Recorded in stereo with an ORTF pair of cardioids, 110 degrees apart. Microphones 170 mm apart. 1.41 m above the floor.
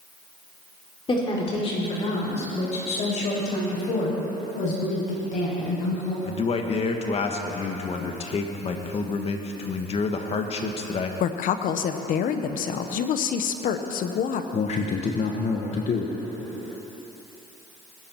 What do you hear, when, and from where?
1.1 s a woman speaking: 30° left, 3.5 m; by 6.2 s 55° left, 8.5 m
6.2 s a man speaking: 40° left, 1.6 m
11.2 s a woman speaking: 60° left, 1.0 m
14.5 s a man speaking: 45° left, 1.3 m